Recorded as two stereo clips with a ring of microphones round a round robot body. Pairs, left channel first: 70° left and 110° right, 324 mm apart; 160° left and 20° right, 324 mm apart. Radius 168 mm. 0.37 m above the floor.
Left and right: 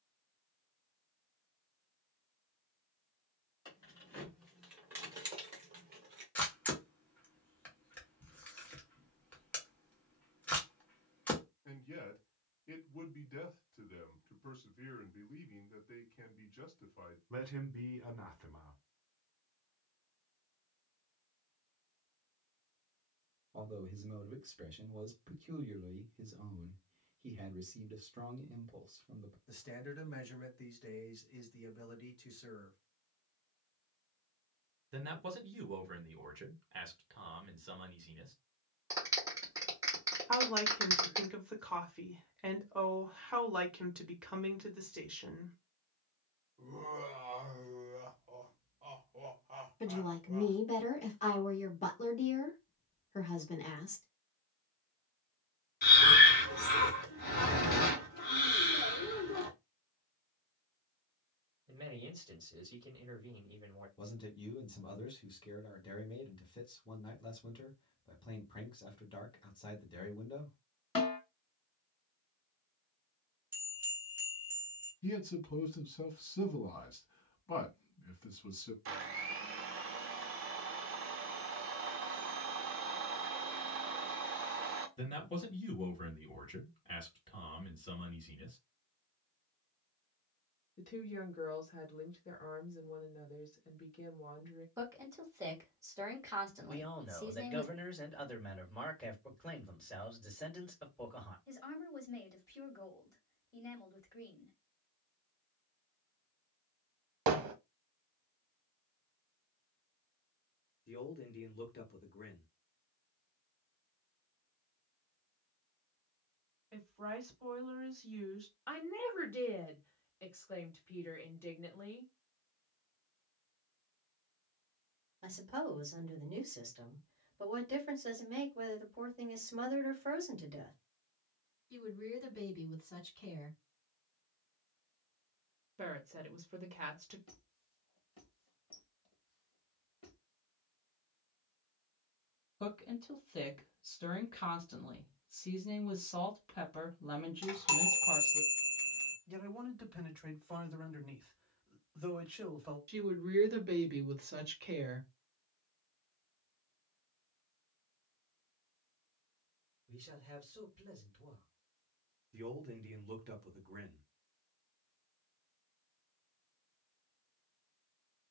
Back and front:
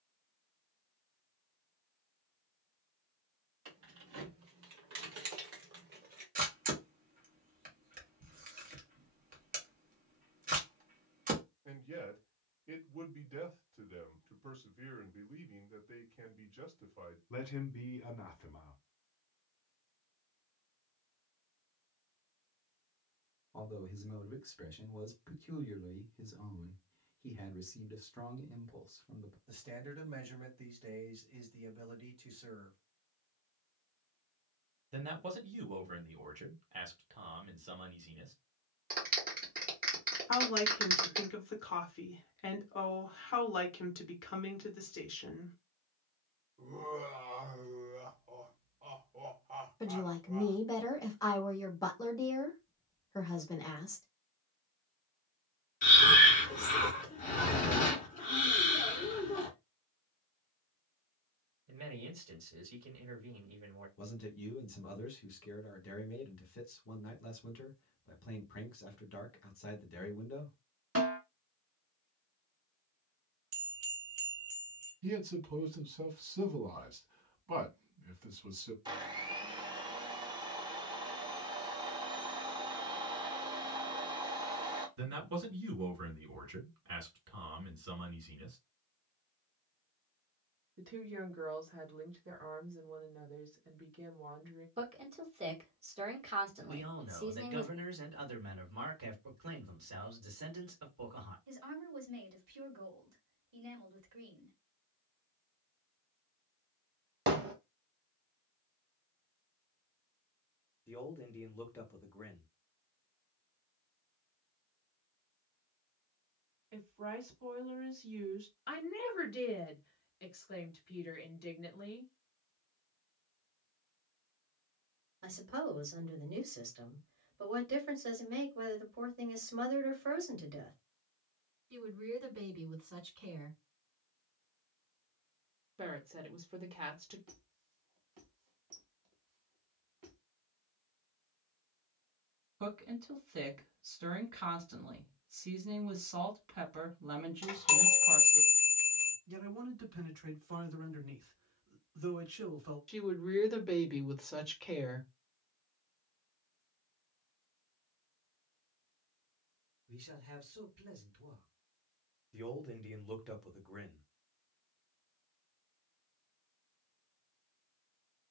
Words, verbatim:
And yet, it would be death to them to persevere in believing that they can be justified. Let him be anathema. Although his mode of expression was peculiarly his own, he had received a strong impulse from the... The standard of measurement these days is the ability to serve. Then that wasn't you over in the orchard? Asked Tom in some uneasiness. How like him to think of the coffee, and oh, how like him to be coming to the station. Would you like me better if I were your butler, dear? Her husband asked. In many instances, he can intervene even more. Wasn't it you and some others who scared our dairymaid into fits one night last winter by playing pranks after dark outside the dairy window? He had supposed himself civilized, but if this was civilized... Then that wasn't you over in the orchard? Asked Tom in some uneasiness. The two young girls had linked their arms in one another's and began wandering. Cook until thick, stirring constantly. We all know that governors with... and other men of mark have proclaimed themselves descendants of Pocahontas. His armor was made of pure gold, enameled with green. The old Indian looked up with a grin. If rice boiler is used... I never did! Exclaimed Peter indignantly. I suppose, under the new system, but what difference does it make whether the poor thing is smothered or frozen to death? She would rear the baby with such care. Barrett said it was for the cats to... Cook until thick, stirring constantly, seasoning with salt, pepper, lemon juice, minced parsley. Yet I wanted to penetrate farther underneath, though a chill felt... She would rear the baby with such care. We shall have so pleasant walk. The old Indian looked up with a grin.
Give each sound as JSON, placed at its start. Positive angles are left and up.
{"t": 3.6, "sound": "keys jangling", "azimuth_deg": -10, "distance_m": 1.6}
{"t": 6.3, "sound": "a camera shutter", "azimuth_deg": -10, "distance_m": 1.0}
{"t": 11.7, "sound": "a man speaking", "azimuth_deg": 30, "distance_m": 1.6}
{"t": 17.3, "sound": "a man speaking", "azimuth_deg": 160, "distance_m": 1.0}
{"t": 23.5, "sound": "a man speaking", "azimuth_deg": -130, "distance_m": 1.4}
{"t": 29.5, "sound": "a man speaking", "azimuth_deg": 40, "distance_m": 1.5}
{"t": 34.9, "sound": "a man speaking", "azimuth_deg": -80, "distance_m": 1.1}
{"t": 38.9, "sound": "a clap", "azimuth_deg": -45, "distance_m": 1.2}
{"t": 40.3, "sound": "a woman speaking", "azimuth_deg": 165, "distance_m": 1.1}
{"t": 46.6, "sound": "laughter", "azimuth_deg": -65, "distance_m": 1.1}
{"t": 49.8, "sound": "a woman speaking", "azimuth_deg": 95, "distance_m": 0.9}
{"t": 55.8, "sound": "breathing", "azimuth_deg": 105, "distance_m": 1.4}
{"t": 61.7, "sound": "a man speaking", "azimuth_deg": -40, "distance_m": 1.8}
{"t": 64.0, "sound": "a man speaking", "azimuth_deg": 135, "distance_m": 1.0}
{"t": 71.0, "sound": "a snare drum", "azimuth_deg": 0, "distance_m": 1.9}
{"t": 73.5, "sound": "a bell", "azimuth_deg": -30, "distance_m": 1.1}
{"t": 75.0, "sound": "a man speaking", "azimuth_deg": -10, "distance_m": 2.0}
{"t": 78.8, "sound": "a blender", "azimuth_deg": -95, "distance_m": 0.6}
{"t": 85.0, "sound": "a man speaking", "azimuth_deg": -5, "distance_m": 2.5}
{"t": 90.8, "sound": "a woman speaking", "azimuth_deg": 10, "distance_m": 1.8}
{"t": 94.8, "sound": "a woman speaking", "azimuth_deg": -50, "distance_m": 1.2}
{"t": 96.7, "sound": "a man speaking", "azimuth_deg": -20, "distance_m": 1.9}
{"t": 101.5, "sound": "a woman speaking", "azimuth_deg": -10, "distance_m": 1.7}
{"t": 107.3, "sound": "hammering", "azimuth_deg": -85, "distance_m": 0.8}
{"t": 110.9, "sound": "a man speaking", "azimuth_deg": 80, "distance_m": 1.0}
{"t": 116.7, "sound": "a woman speaking", "azimuth_deg": -20, "distance_m": 2.0}
{"t": 118.7, "sound": "a woman speaking", "azimuth_deg": 145, "distance_m": 1.1}
{"t": 125.2, "sound": "a woman speaking", "azimuth_deg": -45, "distance_m": 1.8}
{"t": 131.7, "sound": "a woman speaking", "azimuth_deg": -10, "distance_m": 2.5}
{"t": 135.8, "sound": "a woman speaking", "azimuth_deg": -75, "distance_m": 0.9}
{"t": 137.3, "sound": "a squeak", "azimuth_deg": -5, "distance_m": 1.3}
{"t": 142.6, "sound": "a woman speaking", "azimuth_deg": -5, "distance_m": 2.0}
{"t": 147.4, "sound": "a chime", "azimuth_deg": 95, "distance_m": 0.8}
{"t": 149.3, "sound": "a man speaking", "azimuth_deg": -30, "distance_m": 2.0}
{"t": 152.9, "sound": "a woman speaking", "azimuth_deg": -115, "distance_m": 0.8}
{"t": 159.9, "sound": "a man speaking", "azimuth_deg": -50, "distance_m": 1.9}
{"t": 162.3, "sound": "a man speaking", "azimuth_deg": -110, "distance_m": 1.1}